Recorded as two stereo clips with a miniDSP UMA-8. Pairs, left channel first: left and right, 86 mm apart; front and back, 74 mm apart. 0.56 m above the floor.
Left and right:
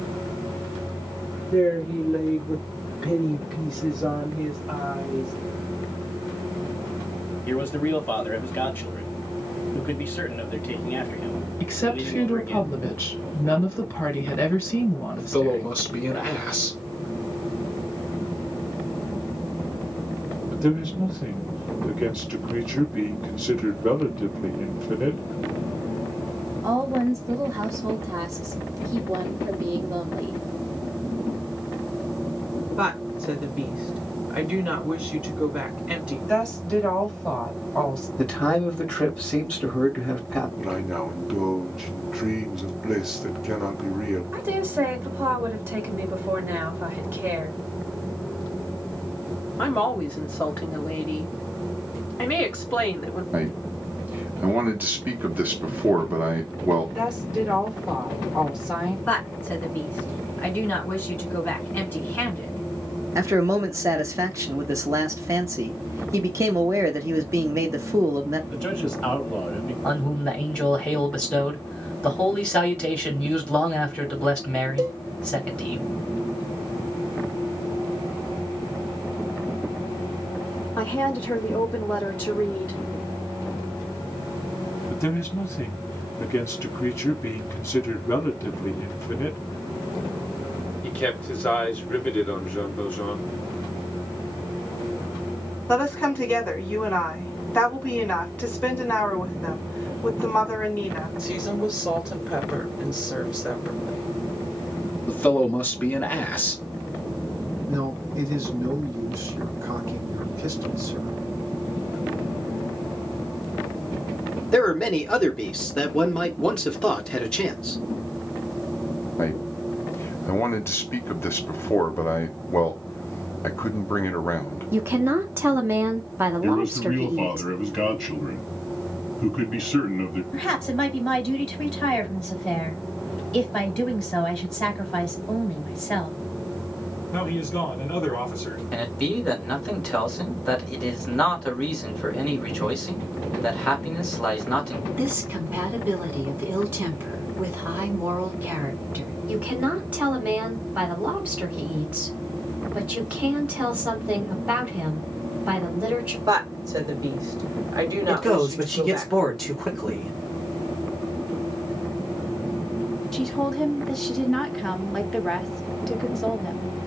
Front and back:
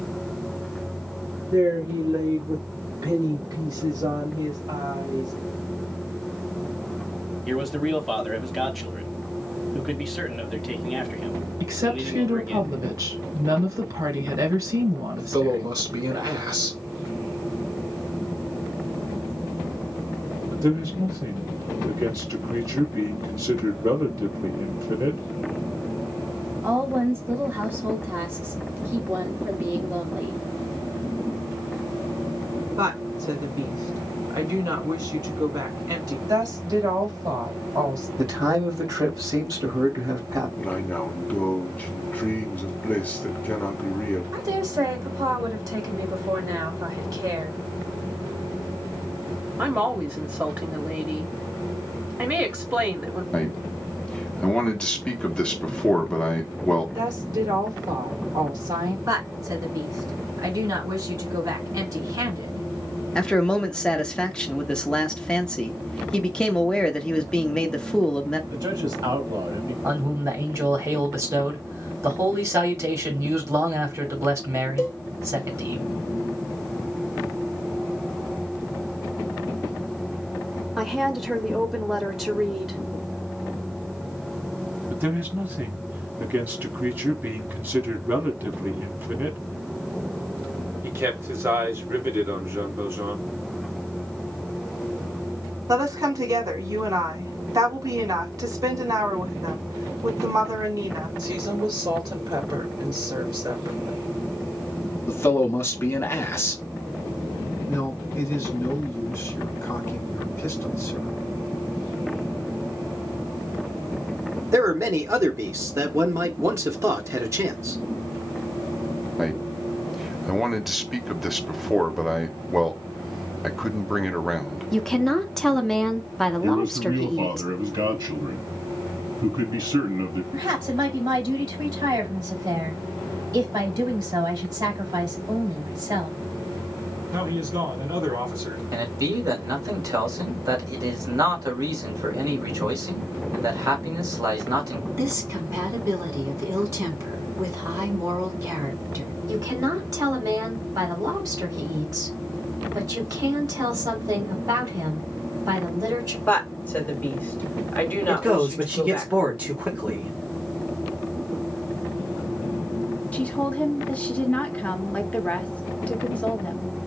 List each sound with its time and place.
1.5 s a woman speaking: 155° left, 0.8 m; by 5.3 s 170° right, 2.5 m
7.5 s a man speaking: 85° left, 0.9 m
11.6 s a woman speaking: 150° left, 1.8 m
15.2 s a man speaking: 165° left, 2.5 m
20.5 s a man speaking: 170° right, 1.9 m
26.6 s a woman speaking: 130° right, 0.9 m
32.8 s a woman speaking: 165° right, 1.9 m
36.3 s a woman speaking: 170° left, 2.5 m
38.2 s a man speaking: 165° left, 2.0 m
40.6 s a man speaking: 10° right, 1.1 m
44.3 s a woman speaking: 150° right, 1.7 m
49.6 s a woman speaking: 145° left, 1.0 m
53.3 s a man speaking: 60° right, 1.2 m
57.0 s a woman speaking: 170° right, 2 m
59.1 s a woman speaking: 155° left, 1.9 m
63.1 s a man speaking: 70° right, 0.8 m
68.5 s a man speaking: 170° left, 2.5 m
69.8 s a man speaking: 160° left, 1.8 m
74.8 s a cowbell: 50° right, 0.9 m
80.8 s a woman speaking: 105° left, 0.7 m
84.9 s a man speaking: 130° left, 1.1 m
90.8 s a man speaking: 150° left, 1.2 m
95.7 s a woman speaking: 160° left, 2 m
101.2 s a woman speaking: 165° right, 2.5 m
105.1 s a man speaking: 35° left, 0.9 m
107.7 s a man speaking: 60° right, 1.3 m
114.5 s a man speaking: 165° left, 0.9 m
119.2 s a man speaking: 90° left, 0.6 m
124.7 s a woman speaking: 80° right, 0.6 m
126.4 s a man speaking: 175° right, 2.5 m
130.3 s a woman speaking: 170° left, 2.5 m
137.1 s a man speaking: 155° left, 1.8 m
138.7 s a man speaking: 165° left, 2 m
145.0 s a woman speaking: 145° right, 2.0 m
149.3 s a woman speaking: 160° right, 2 m
156.3 s a woman speaking: 65° right, 1.4 m
158.1 s a man speaking: 170° left, 1.1 m
163.1 s a woman speaking: 15° left, 0.7 m